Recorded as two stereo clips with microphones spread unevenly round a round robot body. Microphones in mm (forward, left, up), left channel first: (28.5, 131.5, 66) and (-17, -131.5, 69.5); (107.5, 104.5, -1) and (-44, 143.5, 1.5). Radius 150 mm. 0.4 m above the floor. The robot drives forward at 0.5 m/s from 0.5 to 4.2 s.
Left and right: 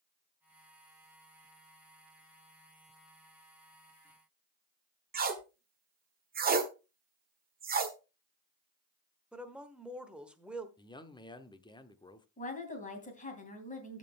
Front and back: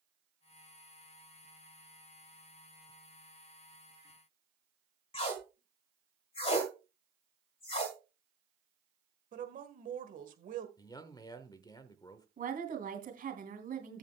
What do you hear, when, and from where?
5.1 s tape being pulled: 55° right, 1.5 m
9.3 s a woman speaking: 175° left, 1.2 m
10.8 s a man speaking: 20° left, 1.0 m
12.4 s a woman speaking: 140° left, 3 m